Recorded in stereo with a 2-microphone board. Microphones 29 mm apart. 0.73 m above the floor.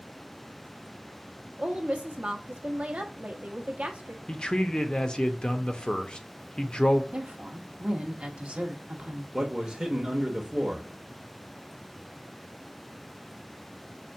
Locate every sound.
1.6 s a woman speaking: 55° right (ahead or behind), 0.8 m
4.3 s a man speaking: 30° left (ahead or behind), 0.5 m
7.1 s a woman speaking: 45° right (ahead or behind), 0.8 m
9.3 s a man speaking: 35° right (ahead or behind), 0.8 m